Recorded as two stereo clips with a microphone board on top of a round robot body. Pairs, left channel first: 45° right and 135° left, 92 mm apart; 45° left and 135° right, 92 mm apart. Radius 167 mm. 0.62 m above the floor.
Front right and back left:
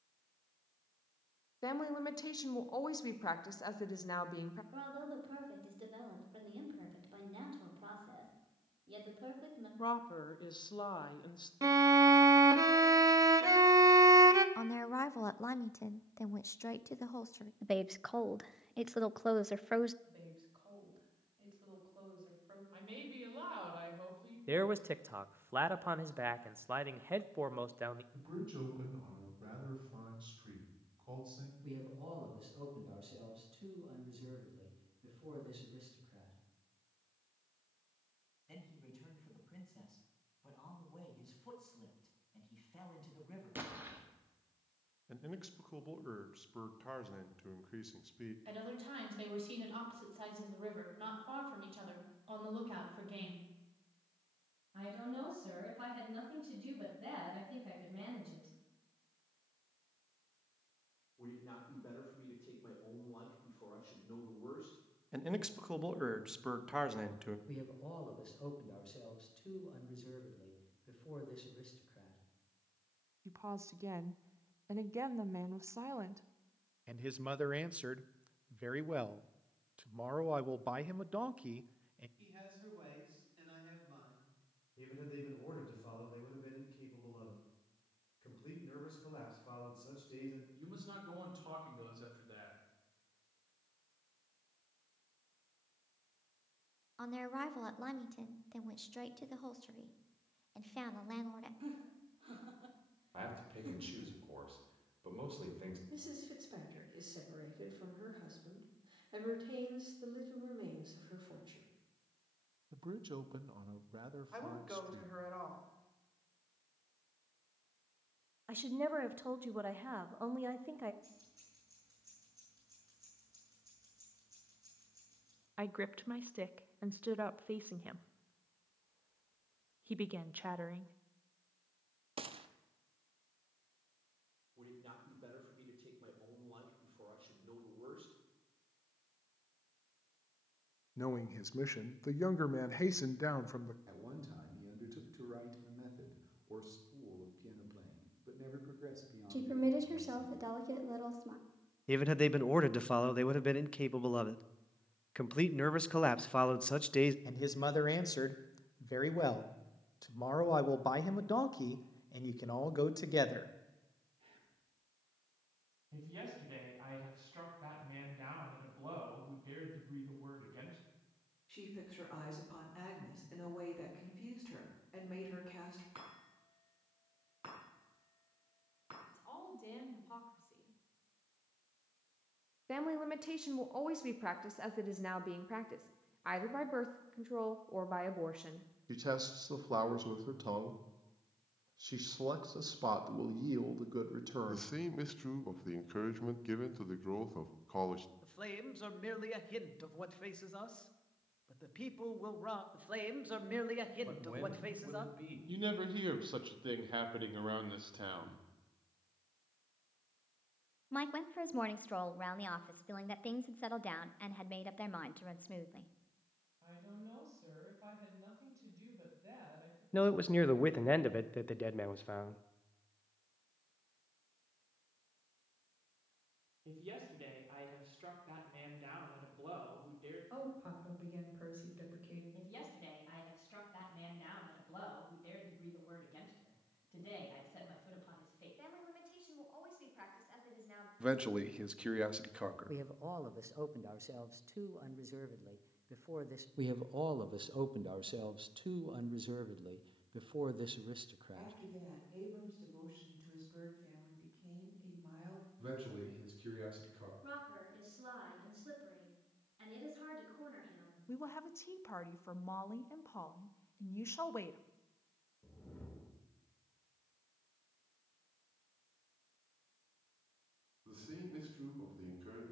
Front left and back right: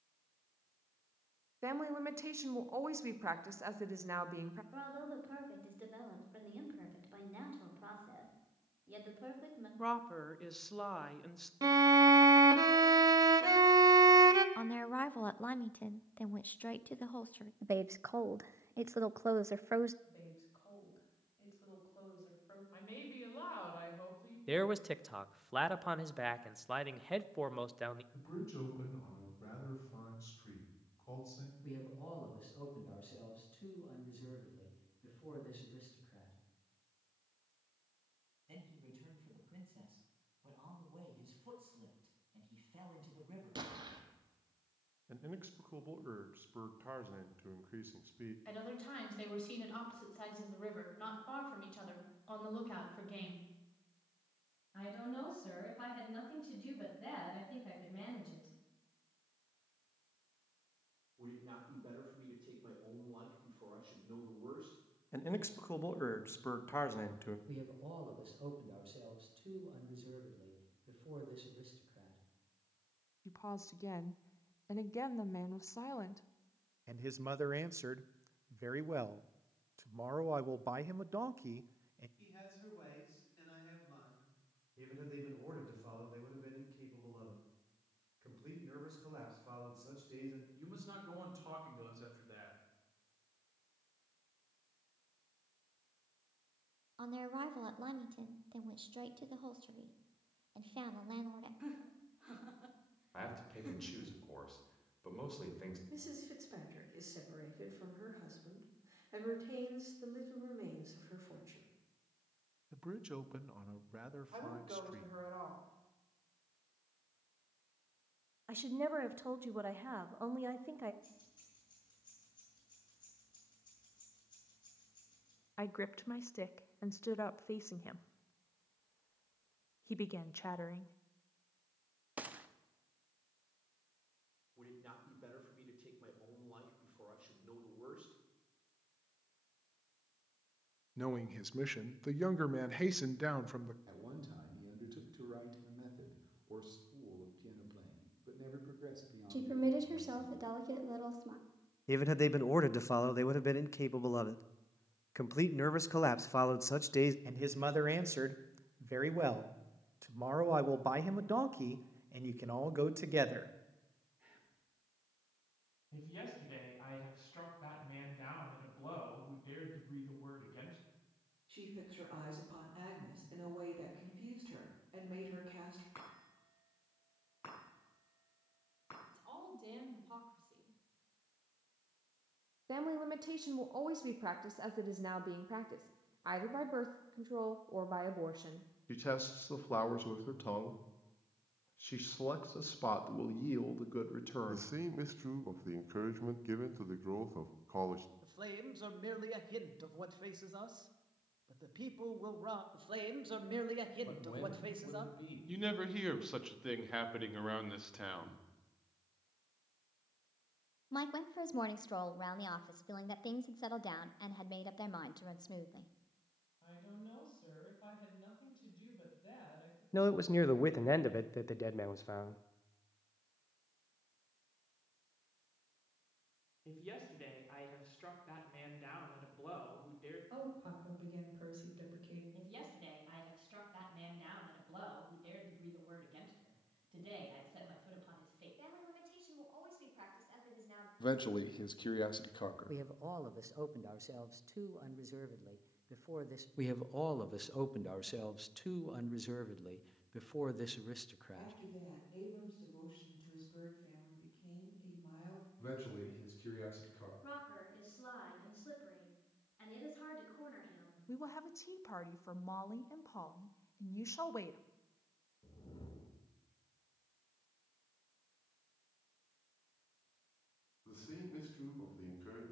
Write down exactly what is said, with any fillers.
Family limitation will always be practiced as it is now being practiced. Well, though the perfect is developed from the imperfect by natural process, yet the perfect must proper is sly and On their arrival at Lymington, they went straight to the holster. The babe's cold. Its little clothes are frozen. The babe's cold. Its little clothes are frozen. I may be allowed, I hope you. There was Tick-Tock, flat upon his back and sliding headforemost down the. The bridge opened on a rather fine street called Saint We have all of us opened ourselves too undeservedly before this aristocrat. Then he returned for the princess, but on the way his foot slipped, and he fell into the river. An inexplicable urge spurred Tarzan to increasing speed. At other times they were seen at opposite sides of the river, not far from each other, on the lookout for game. I don't know, sir. If I had nothing to do but that, I think I could manage it. Would it not be better for me to take my own life before I should know the worst? An inexplicable urge spurred Tarzan to. We have all of us opened ourselves too undeservedly before this aristocrat. He paused again, and again the man was silent. And his mother answered, "Very well. Tomorrow I will buy him a donkey, and he has her ways, and I have mine." Even had they been ordered to follow, they would have been incapable of it. Complete nervous collapse followed such days, and you must not go on talking to us after that. On their arrival at Lymington, they went straight to the hostelry and found the landlord at. I have to pick and choose, of course, but mostly things. Missus Fitzpatrick is separated from her husband and retains the little remains of her fortune. The bridge opened on a rather fine street. I won't go street. to her at all. I should never have told you what I have, only I think I... I gripped my stick and stood up facing him. He began chattering. Would it not be better for me to take my own life before I should know the worst? Knowing his mission, the younger man hastened down from the... At one time, he undertook to write a method or school of piano playing, but never progressed beyond... She permitted herself a delicate little smile. Even had they been ordered to follow, they would have been incapable of it. Complete nervous collapse followed such days, and his mother answered, "Very well. Tomorrow I will buy him a donkey, and you can all go together." If yesterday I had struck that man down at a blow who dared to breathe a word against me. She fixed her eyes upon Agnes in a way that confused her and made her cast... It's all damn hypocrisy. Family limitation will always be practiced as it is now being practiced, either by birth control or by abortion. She tests the flowers with her tongue. She selects a spot that will yield a good return. The same is true of the encouragement given to the growth of college. The flames are merely a hint of what faces us, but the people will run. The flames are merely a hint of what faces us. You never hear of such a thing happening around this town. Mike went for his morning stroll around the office, feeling that things had settled down and had made up their mind to run smoothly. I don't know, sir. If I had nothing to do but that, I think... No, it was near the width and end of it that the dead man was found. If yesterday I had struck that man down at a blow who dared... Oh, Papa, began Percy deprecating. If yesterday I'd have struck that man down at a blow who dared to breathe a word against her, today I'd set my foot upon his face. Family limitation will always be practiced as it is now... Eventually, his curiosity conquered. We have all of us opened ourselves too unreservedly before this... We have all of us opened ourselves too unreservedly before this aristocrat. After that, Abram's devotion to his bird family became a mild... Eventually, his curiosity conquered. Proper is sly and slippery, and it is hard to corner him. We will have a tea party for Molly and Polly, and you shall wait. The same is true of the encouragement.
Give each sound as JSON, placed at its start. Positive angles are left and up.
{"t": 1.6, "sound": "a woman speaking", "azimuth_deg": -80, "distance_m": 1.0}
{"t": 4.7, "sound": "a woman speaking", "azimuth_deg": 155, "distance_m": 3.5}
{"t": 9.8, "sound": "a woman speaking", "azimuth_deg": -40, "distance_m": 1.0}
{"t": 11.6, "sound": "a violin", "azimuth_deg": 180, "distance_m": 0.8}
{"t": 14.6, "sound": "a woman speaking", "azimuth_deg": -15, "distance_m": 0.6}
{"t": 17.6, "sound": "a woman speaking", "azimuth_deg": -140, "distance_m": 0.6}
{"t": 20.0, "sound": "a woman speaking", "azimuth_deg": 105, "distance_m": 4.0}
{"t": 22.7, "sound": "a woman speaking", "azimuth_deg": 105, "distance_m": 3.5}
{"t": 24.5, "sound": "a man speaking", "azimuth_deg": 140, "distance_m": 0.7}
{"t": 28.1, "sound": "a man speaking", "azimuth_deg": 100, "distance_m": 4.5}
{"t": 31.6, "sound": "a man speaking", "azimuth_deg": 115, "distance_m": 6.0}
{"t": 38.5, "sound": "a man speaking", "azimuth_deg": -130, "distance_m": 5.5}
{"t": 43.5, "sound": "an explosion", "azimuth_deg": -160, "distance_m": 1.9}
{"t": 45.1, "sound": "a man speaking", "azimuth_deg": -145, "distance_m": 1.1}
{"t": 48.5, "sound": "a woman speaking", "azimuth_deg": 125, "distance_m": 4.0}
{"t": 54.7, "sound": "a woman speaking", "azimuth_deg": 130, "distance_m": 6.0}
{"t": 61.2, "sound": "a man speaking", "azimuth_deg": -115, "distance_m": 3.0}
{"t": 65.1, "sound": "a man speaking", "azimuth_deg": 60, "distance_m": 1.2}
{"t": 67.5, "sound": "a man speaking", "azimuth_deg": -125, "distance_m": 3.5}
{"t": 73.2, "sound": "a woman speaking", "azimuth_deg": 90, "distance_m": 0.6}
{"t": 76.9, "sound": "a man speaking", "azimuth_deg": -160, "distance_m": 0.5}
{"t": 82.2, "sound": "a man speaking", "azimuth_deg": 105, "distance_m": 6.5}
{"t": 84.8, "sound": "a man speaking", "azimuth_deg": -85, "distance_m": 3.0}
{"t": 90.5, "sound": "a man speaking", "azimuth_deg": 170, "distance_m": 3.0}
{"t": 97.0, "sound": "a woman speaking", "azimuth_deg": -135, "distance_m": 1.1}
{"t": 101.6, "sound": "laughter", "azimuth_deg": 145, "distance_m": 2.5}
{"t": 103.1, "sound": "a man speaking", "azimuth_deg": 130, "distance_m": 3.0}
{"t": 105.9, "sound": "a woman speaking", "azimuth_deg": 170, "distance_m": 3.0}
{"t": 112.7, "sound": "a man speaking", "azimuth_deg": 145, "distance_m": 0.9}
{"t": 114.3, "sound": "a woman speaking", "azimuth_deg": -140, "distance_m": 3.0}
{"t": 118.5, "sound": "a woman speaking", "azimuth_deg": -175, "distance_m": 1.0}
{"t": 121.0, "sound": "keys jangling", "azimuth_deg": 85, "distance_m": 6.5}
{"t": 125.6, "sound": "a woman speaking", "azimuth_deg": 80, "distance_m": 0.6}
{"t": 132.2, "sound": "a gunshot", "azimuth_deg": 150, "distance_m": 0.6}
{"t": 134.6, "sound": "a man speaking", "azimuth_deg": 145, "distance_m": 3.5}
{"t": 141.0, "sound": "a man speaking", "azimuth_deg": -50, "distance_m": 0.8}
{"t": 143.9, "sound": "a man speaking", "azimuth_deg": -175, "distance_m": 2.5}
{"t": 149.3, "sound": "a woman speaking", "azimuth_deg": -175, "distance_m": 1.7}
{"t": 151.9, "sound": "a man speaking", "azimuth_deg": 25, "distance_m": 0.6}
{"t": 157.2, "sound": "a man speaking", "azimuth_deg": -80, "distance_m": 0.8}
{"t": 164.2, "sound": "whispering", "azimuth_deg": 150, "distance_m": 2.0}
{"t": 165.9, "sound": "a woman speaking", "azimuth_deg": 90, "distance_m": 6.0}
{"t": 171.5, "sound": "a woman speaking", "azimuth_deg": -130, "distance_m": 3.0}
{"t": 175.9, "sound": "a chime", "azimuth_deg": 110, "distance_m": 5.5}
{"t": 179.1, "sound": "a woman speaking", "azimuth_deg": -110, "distance_m": 3.0}
{"t": 182.7, "sound": "a woman speaking", "azimuth_deg": -145, "distance_m": 0.8}
{"t": 188.9, "sound": "a man speaking", "azimuth_deg": 105, "distance_m": 1.0}
{"t": 194.5, "sound": "a man speaking", "azimuth_deg": -130, "distance_m": 0.9}
{"t": 198.2, "sound": "a man speaking", "azimuth_deg": -120, "distance_m": 1.3}
{"t": 202.7, "sound": "a man speaking", "azimuth_deg": -150, "distance_m": 1.2}
{"t": 204.1, "sound": "a man speaking", "azimuth_deg": 65, "distance_m": 1.9}
{"t": 205.5, "sound": "a man speaking", "azimuth_deg": 140, "distance_m": 1.3}
{"t": 210.9, "sound": "a woman speaking", "azimuth_deg": 25, "distance_m": 0.8}
{"t": 216.6, "sound": "a woman speaking", "azimuth_deg": 80, "distance_m": 4.5}
{"t": 219.9, "sound": "a man speaking", "azimuth_deg": 20, "distance_m": 0.6}
{"t": 226.7, "sound": "a woman speaking", "azimuth_deg": 120, "distance_m": 2.0}
{"t": 230.3, "sound": "a woman speaking", "azimuth_deg": -155, "distance_m": 3.5}
{"t": 232.3, "sound": "a woman speaking", "azimuth_deg": -110, "distance_m": 4.5}
{"t": 238.6, "sound": "a woman speaking", "azimuth_deg": -145, "distance_m": 4.5}
{"t": 241.0, "sound": "a man speaking", "azimuth_deg": 55, "distance_m": 0.9}
{"t": 242.7, "sound": "a man speaking", "azimuth_deg": -175, "distance_m": 0.9}
{"t": 246.6, "sound": "a man speaking", "azimuth_deg": 135, "distance_m": 0.8}
{"t": 251.3, "sound": "a woman speaking", "azimuth_deg": 80, "distance_m": 3.5}
{"t": 255.6, "sound": "a man speaking", "azimuth_deg": 110, "distance_m": 6.0}
{"t": 257.2, "sound": "a woman speaking", "azimuth_deg": 120, "distance_m": 7.5}
{"t": 261.1, "sound": "a woman speaking", "azimuth_deg": 5, "distance_m": 0.8}
{"t": 265.4, "sound": "a whoosh", "azimuth_deg": 25, "distance_m": 1.1}
{"t": 270.9, "sound": "a man speaking", "azimuth_deg": 110, "distance_m": 7.0}